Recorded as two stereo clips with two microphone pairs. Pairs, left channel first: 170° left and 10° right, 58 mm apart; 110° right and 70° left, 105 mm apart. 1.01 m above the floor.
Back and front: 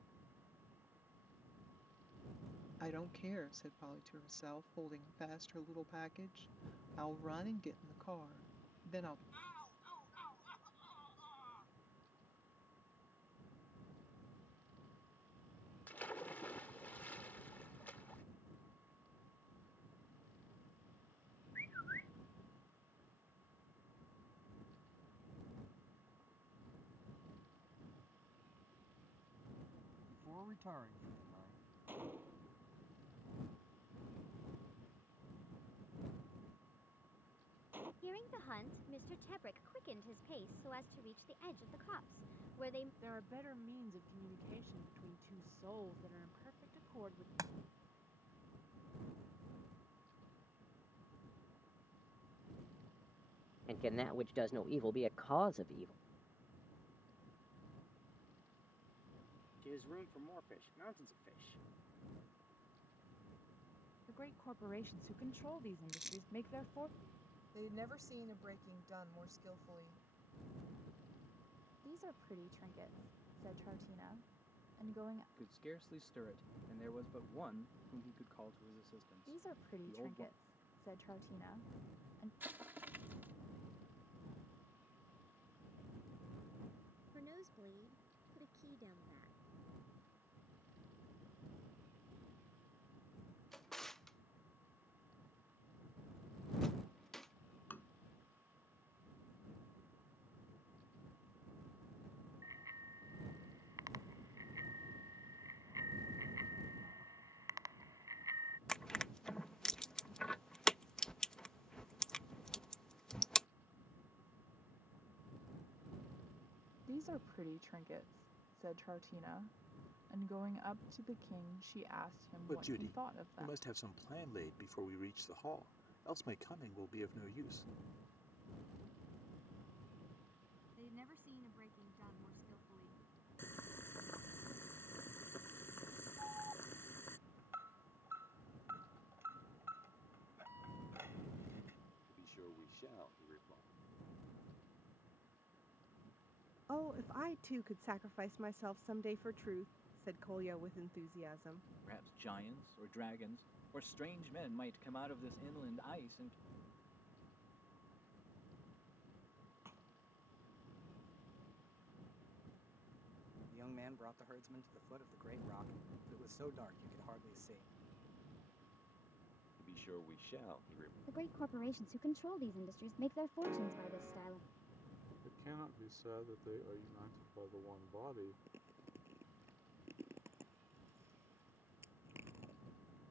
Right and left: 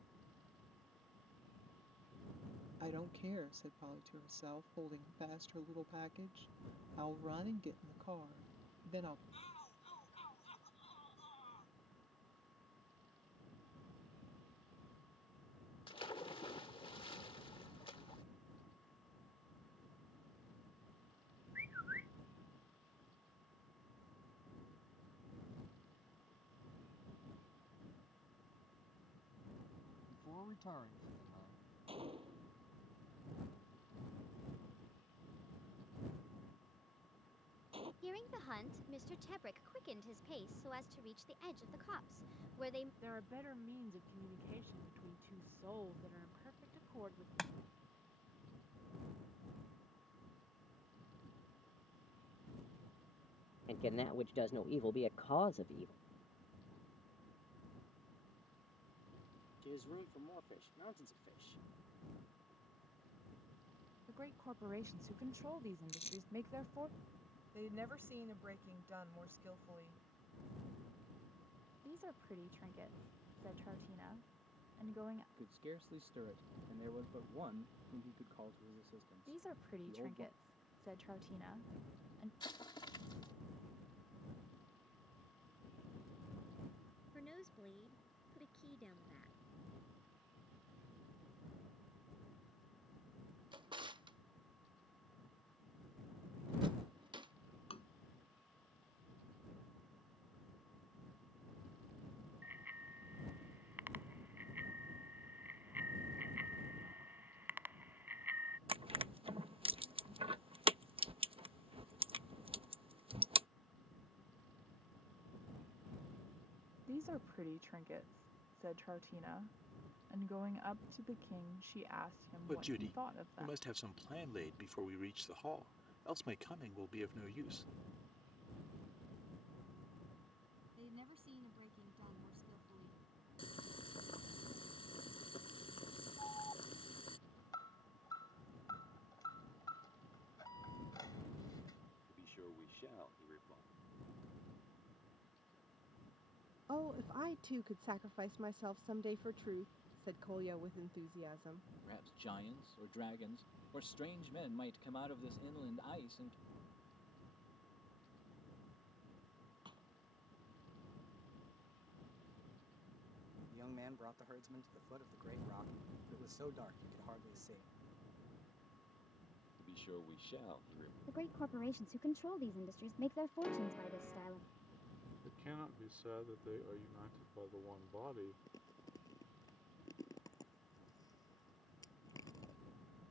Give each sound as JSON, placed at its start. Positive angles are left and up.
{"t": 2.8, "sound": "a woman speaking", "azimuth_deg": 90}
{"t": 9.3, "sound": "a shout", "azimuth_deg": -125}
{"t": 15.9, "sound": "a splash", "azimuth_deg": -135}
{"t": 21.6, "sound": "a bird", "azimuth_deg": 135}
{"t": 30.1, "sound": "a man speaking", "azimuth_deg": -60}
{"t": 31.9, "sound": "a gunshot", "azimuth_deg": 45}
{"t": 38.0, "sound": "a woman speaking", "azimuth_deg": 160}
{"t": 43.0, "sound": "a woman speaking", "azimuth_deg": 10}
{"t": 47.4, "sound": "chopping", "azimuth_deg": -20}
{"t": 53.7, "sound": "a man speaking", "azimuth_deg": -110}
{"t": 59.6, "sound": "a man speaking", "azimuth_deg": -130}
{"t": 64.1, "sound": "a woman speaking", "azimuth_deg": 130}
{"t": 65.9, "sound": "crumpling", "azimuth_deg": -95}
{"t": 67.5, "sound": "a woman speaking", "azimuth_deg": 5}
{"t": 71.8, "sound": "a woman speaking", "azimuth_deg": 5}
{"t": 75.4, "sound": "a man speaking", "azimuth_deg": 90}
{"t": 79.3, "sound": "a woman speaking", "azimuth_deg": 155}
{"t": 82.4, "sound": "an explosion", "azimuth_deg": -65}
{"t": 87.1, "sound": "a woman speaking", "azimuth_deg": -25}
{"t": 93.5, "sound": "a drawer", "azimuth_deg": 85}
{"t": 97.7, "sound": "tapping", "azimuth_deg": -135}
{"t": 102.4, "sound": "a bicycle bell", "azimuth_deg": 0}
{"t": 108.7, "sound": "crushing", "azimuth_deg": 90}
{"t": 116.9, "sound": "a woman speaking", "azimuth_deg": 5}
{"t": 122.5, "sound": "a man speaking", "azimuth_deg": 155}
{"t": 130.8, "sound": "a woman speaking", "azimuth_deg": 45}
{"t": 133.4, "sound": "boiling", "azimuth_deg": -140}
{"t": 136.2, "sound": "an alarm", "azimuth_deg": -55}
{"t": 142.1, "sound": "a man speaking", "azimuth_deg": -175}
{"t": 146.7, "sound": "a woman speaking", "azimuth_deg": 35}
{"t": 151.9, "sound": "a man speaking", "azimuth_deg": -140}
{"t": 159.7, "sound": "a thud", "azimuth_deg": 30}
{"t": 163.5, "sound": "a man speaking", "azimuth_deg": 20}
{"t": 169.6, "sound": "a man speaking", "azimuth_deg": -140}
{"t": 171.1, "sound": "a woman speaking", "azimuth_deg": -170}
{"t": 173.4, "sound": "a piano", "azimuth_deg": -30}
{"t": 175.2, "sound": "a man speaking", "azimuth_deg": -5}
{"t": 178.5, "sound": "chewing", "azimuth_deg": -55}